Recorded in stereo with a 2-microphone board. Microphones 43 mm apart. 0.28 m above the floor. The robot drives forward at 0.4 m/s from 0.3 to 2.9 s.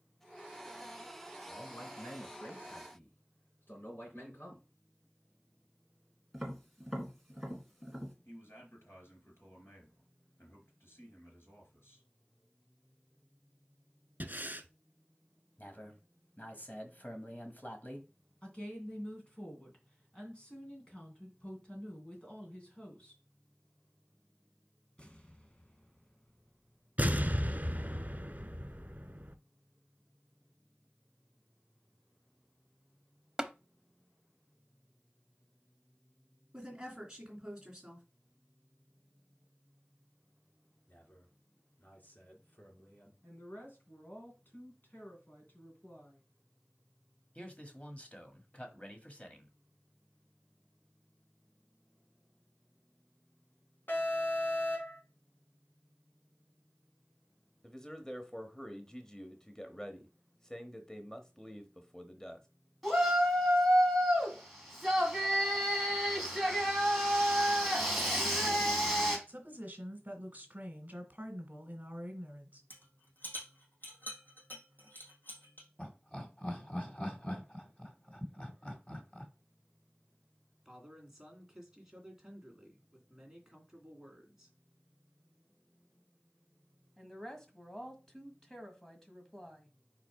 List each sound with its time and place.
1.5 s a man speaking: 60° left (ahead or behind), 3.5 m; by 4.6 s 55° left (ahead or behind), 4 m
6.3 s tapping: centre (ahead or behind), 2 m
8.2 s a man speaking: 75° left (ahead or behind), 4 m
14.2 s breathing: 50° right (ahead or behind), 0.7 m
15.6 s a man speaking: 45° left (ahead or behind), 1.6 m
18.4 s a woman speaking: 25° left (ahead or behind), 3 m
25.0 s an explosion: 25° left (ahead or behind), 1.4 m
27.0 s an explosion: 40° right (ahead or behind), 0.6 m
33.4 s tapping: 15° right (ahead or behind), 0.5 m
36.5 s a woman speaking: 15° right (ahead or behind), 3 m
40.9 s a man speaking: 40° left (ahead or behind), 3.5 m
43.2 s a woman speaking: 55° left (ahead or behind), 3 m
47.4 s a man speaking: 35° left (ahead or behind), 1.4 m
53.9 s an alarm: 55° left (ahead or behind), 4 m
57.6 s a man speaking: 15° left (ahead or behind), 0.9 m
62.8 s a shout: 5° right (ahead or behind), 2.5 m
69.3 s a woman speaking: 40° right (ahead or behind), 2.0 m
72.7 s a rattle: 50° left (ahead or behind), 3 m
75.8 s laughter: 30° left (ahead or behind), 1.9 m
80.7 s a man speaking: 10° right (ahead or behind), 2.5 m
87.0 s a woman speaking: 10° left (ahead or behind), 1.6 m